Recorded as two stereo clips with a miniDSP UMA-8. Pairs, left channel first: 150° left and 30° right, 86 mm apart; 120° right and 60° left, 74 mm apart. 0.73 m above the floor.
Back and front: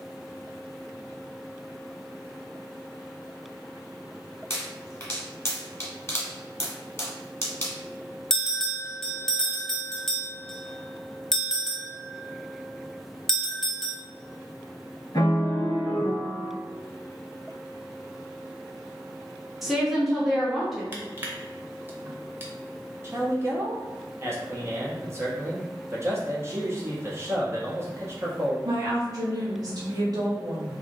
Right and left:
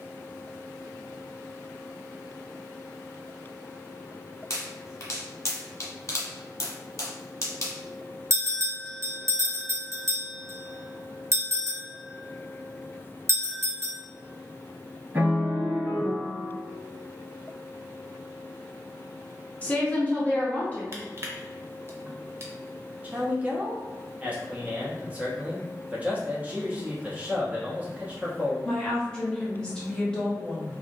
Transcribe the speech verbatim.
Save them till they are wanted. Shall we go? Asked Queen Anne, uncertainly. But just then she received a shove that almost pitched her forward. My afternoon is to be a dull one.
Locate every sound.
4.5 s a pop: 155° right, 1.0 m
8.3 s a bell: 70° left, 0.7 m
15.1 s a piano: 115° left, 1.6 m
19.6 s a woman speaking: 115° right, 0.9 m
20.9 s crushing: 25° left, 0.6 m
23.0 s a man speaking: 5° left, 0.9 m
28.6 s a woman speaking: 45° right, 1.0 m